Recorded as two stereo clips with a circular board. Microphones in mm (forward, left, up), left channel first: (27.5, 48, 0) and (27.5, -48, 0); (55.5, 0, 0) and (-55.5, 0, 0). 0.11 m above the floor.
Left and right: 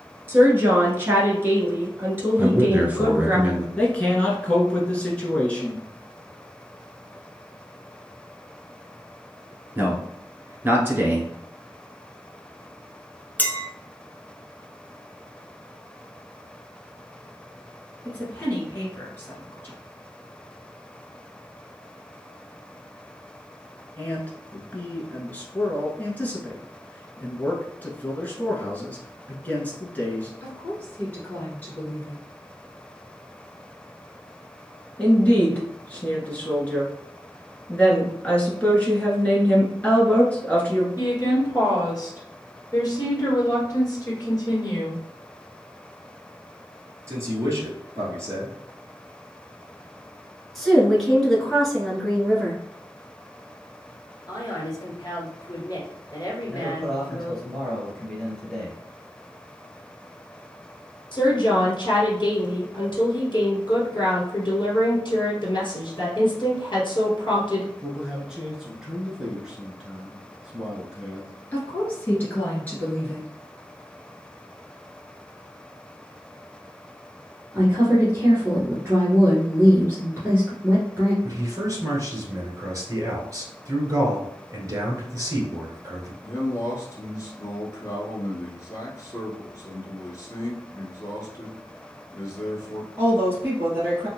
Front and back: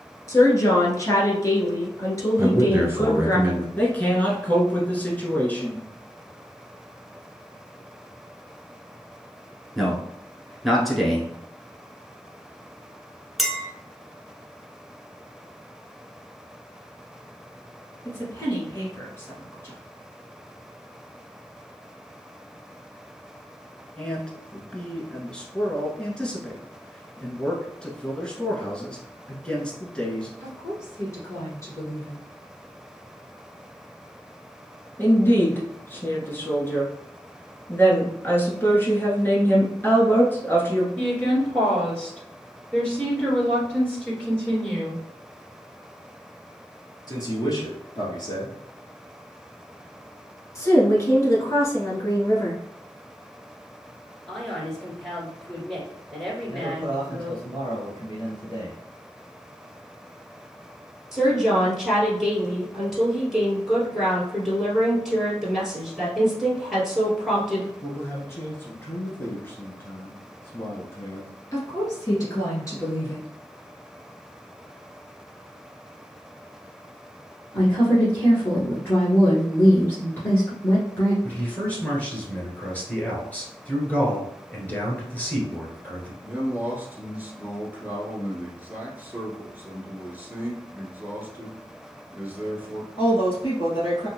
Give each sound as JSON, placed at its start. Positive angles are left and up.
{"t": 0.3, "sound": "a woman speaking", "azimuth_deg": -40, "distance_m": 1.3}
{"t": 2.4, "sound": "a man speaking", "azimuth_deg": -140, "distance_m": 1.2}
{"t": 3.8, "sound": "a man speaking", "azimuth_deg": 40, "distance_m": 1.2}
{"t": 9.8, "sound": "a man speaking", "azimuth_deg": -90, "distance_m": 1.2}
{"t": 13.4, "sound": "a clink", "azimuth_deg": 95, "distance_m": 0.7}
{"t": 18.1, "sound": "a woman speaking", "azimuth_deg": 40, "distance_m": 1.6}
{"t": 24.0, "sound": "a man speaking", "azimuth_deg": 65, "distance_m": 1.2}
{"t": 30.4, "sound": "a woman speaking", "azimuth_deg": 35, "distance_m": 1.8}
{"t": 35.0, "sound": "a woman speaking", "azimuth_deg": 35, "distance_m": 1.3}
{"t": 41.0, "sound": "a woman speaking", "azimuth_deg": 75, "distance_m": 1.9}
{"t": 47.1, "sound": "a man speaking", "azimuth_deg": -40, "distance_m": 1.8}
{"t": 50.5, "sound": "a woman speaking", "azimuth_deg": 5, "distance_m": 1.4}
{"t": 54.3, "sound": "a man speaking", "azimuth_deg": 85, "distance_m": 1.9}
{"t": 56.5, "sound": "a man speaking", "azimuth_deg": 5, "distance_m": 2.0}
{"t": 61.1, "sound": "a woman speaking", "azimuth_deg": 90, "distance_m": 2.0}
{"t": 67.8, "sound": "a man speaking", "azimuth_deg": -20, "distance_m": 1.1}
{"t": 71.5, "sound": "a woman speaking", "azimuth_deg": 30, "distance_m": 2.0}
{"t": 77.5, "sound": "a woman speaking", "azimuth_deg": -50, "distance_m": 1.7}
{"t": 81.2, "sound": "a man speaking", "azimuth_deg": -70, "distance_m": 1.6}
{"t": 86.2, "sound": "a man speaking", "azimuth_deg": 120, "distance_m": 1.4}
{"t": 93.0, "sound": "a woman speaking", "azimuth_deg": -25, "distance_m": 1.9}